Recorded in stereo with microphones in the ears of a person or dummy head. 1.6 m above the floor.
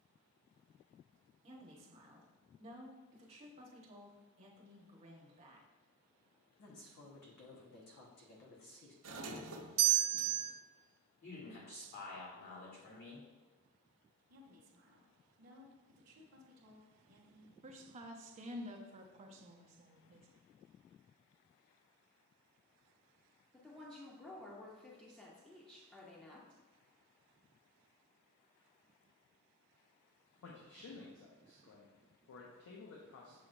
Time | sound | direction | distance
1.4 | a woman speaking | 40° right (ahead or behind) | 1.0 m
6.6 | a woman speaking | 60° left (ahead or behind) | 1.1 m
9.0 | a doorbell | 70° right (ahead or behind) | 0.7 m
11.2 | a man speaking | 55° left (ahead or behind) | 1.9 m
14.3 | a woman speaking | 40° right (ahead or behind) | 0.6 m
17.6 | a woman speaking | 40° right (ahead or behind) | 0.6 m
23.5 | a woman speaking | 5° left (ahead or behind) | 0.7 m
30.4 | a man speaking | 80° left | 0.8 m